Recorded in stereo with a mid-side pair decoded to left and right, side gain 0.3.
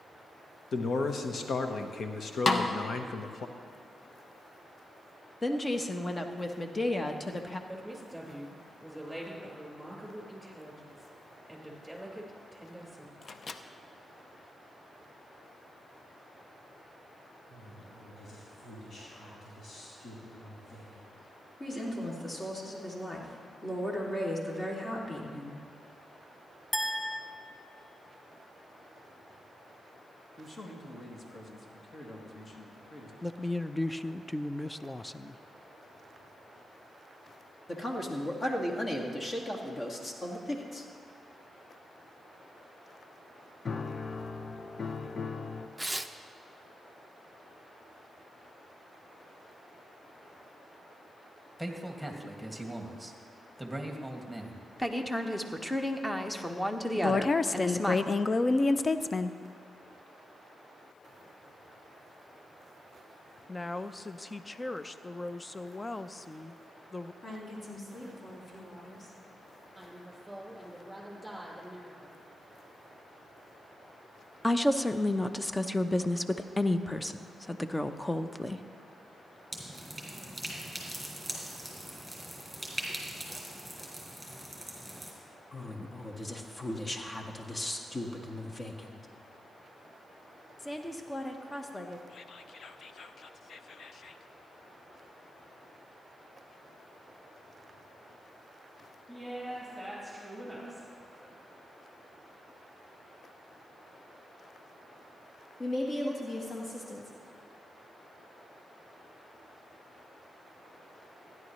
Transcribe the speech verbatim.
Sonorous and startling came the stroke of nine from the clock. Then Jason went up with Medea to the palace. But Miss W was a lady of remarkable intelligence and of delicate, tender sympathy. Please influence the sources of his life, lowered or raised the very heartbeat in him. We've shown him to the lady's presence and carried out his mission with the greatest. Let me introduce you to Miss Lawson. The congressmen were utterly unable to shake off the ghosts of the pickets. Faithful Catholic as he was, the brave old man. Peggy turned his protruding eyes from one to the other. Lord Harriston, the great Anglo-Indian statesman. Now, since he cherished the rose so well, see, the... Try and get some sleep for a few hours. I'm the foe and would rather die than marry. I shall certainly not discuss your business with any person, said the girl coldly. Growing old is a foolish habit of the stupid and the vacant. Sandy squatted cross-legged. Yes, that's true enough. We may be able to be of some assistance.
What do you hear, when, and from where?
0.7 s a man speaking: 65° left, 1.1 m
2.5 s a snare drum: 50° left, 1.0 m
5.4 s a woman speaking: 30° left, 1.2 m
7.7 s a woman speaking: 10° right, 5 m
13.2 s a microwave: 55° left, 0.6 m
17.5 s a woman speaking: 65° left, 3 m
21.6 s a woman speaking: 30° left, 2.5 m
26.7 s a clink: 10° left, 1.7 m
30.4 s a man speaking: 45° left, 2.5 m
33.2 s a man speaking: 15° left, 0.6 m
37.7 s a man speaking: 35° left, 2 m
43.6 s a piano: 45° left, 0.6 m
45.8 s tearing paper: 10° right, 0.6 m
51.6 s a man speaking: 5° right, 2 m
54.8 s a woman speaking: 10° left, 1.3 m
57.0 s a woman speaking: 40° left, 0.6 m
63.5 s a woman speaking: 25° left, 0.6 m
67.2 s a woman speaking: 45° left, 4.5 m
69.8 s a woman speaking: 10° right, 4.5 m
74.4 s a woman speaking: 15° left, 0.7 m
79.5 s dripping: 10° right, 4 m
85.5 s a woman speaking: 35° left, 1.7 m
90.6 s a woman speaking: 25° left, 1.3 m
92.1 s whispering: 65° left, 0.7 m
99.1 s a woman speaking: 5° left, 4 m
105.6 s a woman speaking: 40° left, 1.6 m